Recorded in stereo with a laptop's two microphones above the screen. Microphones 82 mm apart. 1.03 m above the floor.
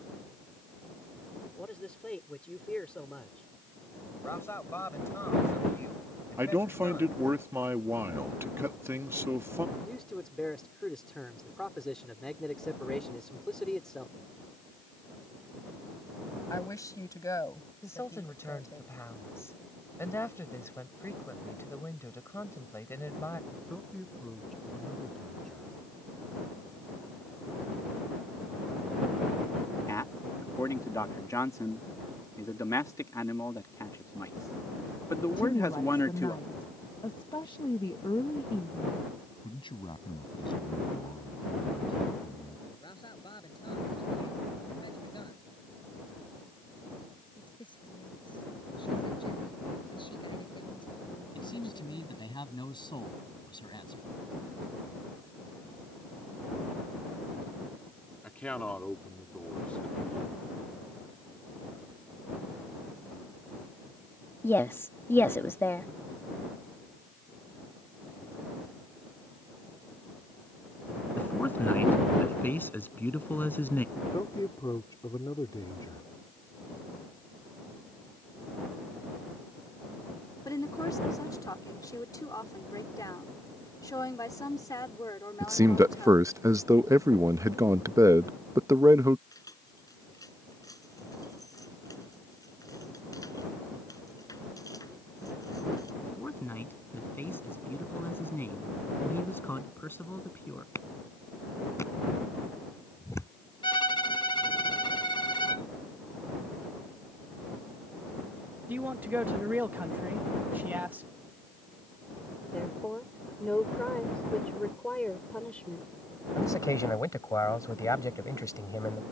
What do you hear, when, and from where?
1.6 s a man speaking: 15° left (ahead or behind)
4.2 s a man speaking: 30° left (ahead or behind)
6.4 s a man speaking: 30° right (ahead or behind)
9.8 s a man speaking: 10° left (ahead or behind)
16.5 s a woman speaking: 40° left (ahead or behind)
17.8 s a woman speaking: 35° left (ahead or behind)
23.5 s a man speaking: 5° left (ahead or behind)
29.9 s a man speaking: 40° left (ahead or behind)
35.4 s a woman speaking: 65° left (ahead or behind)
39.4 s a man speaking: 85° left
42.8 s a man speaking: 70° left (ahead or behind)
47.4 s a woman speaking: 80° left
51.4 s a man speaking: 65° left (ahead or behind)
58.2 s a man speaking: 15° left (ahead or behind)
64.4 s a woman speaking: 30° left (ahead or behind)
71.2 s a man speaking: 25° left (ahead or behind)
74.0 s a man speaking: 55° left (ahead or behind)
80.5 s a woman speaking: 50° left (ahead or behind)
85.4 s a man speaking: 40° right (ahead or behind)
89.3 s keys jangling: 50° left (ahead or behind)
96.0 s a man speaking: 25° left (ahead or behind)
100.8 s a clap: 35° left (ahead or behind)
103.6 s a violin: 70° left (ahead or behind)
108.7 s a man speaking: 20° right (ahead or behind)
112.5 s a woman speaking: 15° left (ahead or behind)
116.3 s a man speaking: 40° left (ahead or behind)